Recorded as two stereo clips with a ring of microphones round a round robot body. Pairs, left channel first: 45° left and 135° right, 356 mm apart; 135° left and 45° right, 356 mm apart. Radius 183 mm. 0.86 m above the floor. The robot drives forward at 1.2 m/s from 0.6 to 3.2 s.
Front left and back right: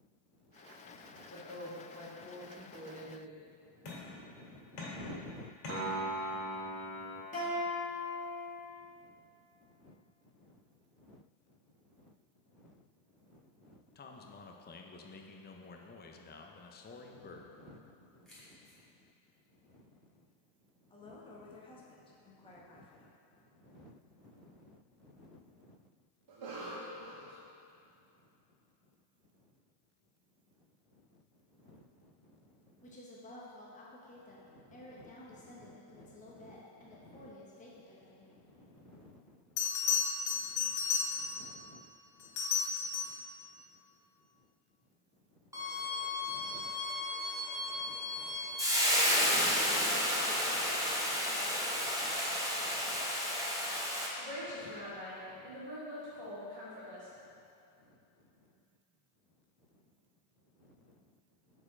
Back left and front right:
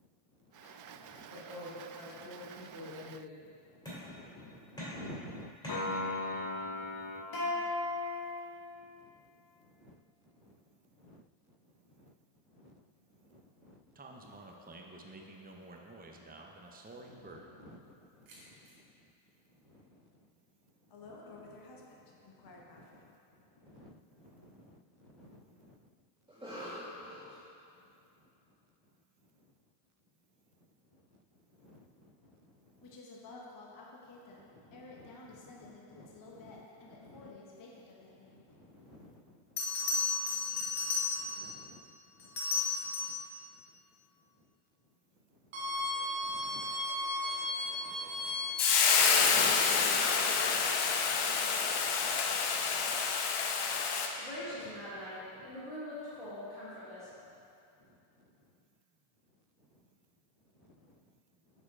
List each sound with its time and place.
1.3 s a woman speaking: 15° right, 2.5 m; by 3.5 s 100° right, 1.0 m
3.9 s hammering: 55° left, 2 m
5.7 s a piano: 170° left, 0.7 m
7.3 s a guitar: 115° left, 2 m
13.9 s a man speaking: straight ahead, 0.5 m
18.2 s keys jangling: 45° right, 2 m
20.9 s a woman speaking: 120° left, 1.2 m
26.3 s a cough: 120° right, 0.7 m
32.8 s a woman speaking: 110° left, 1.0 m
39.6 s a bell: 75° left, 1.8 m
45.5 s a violin: 55° right, 1.2 m
48.6 s frying: 145° left, 0.7 m
54.2 s a woman speaking: 150° right, 1.9 m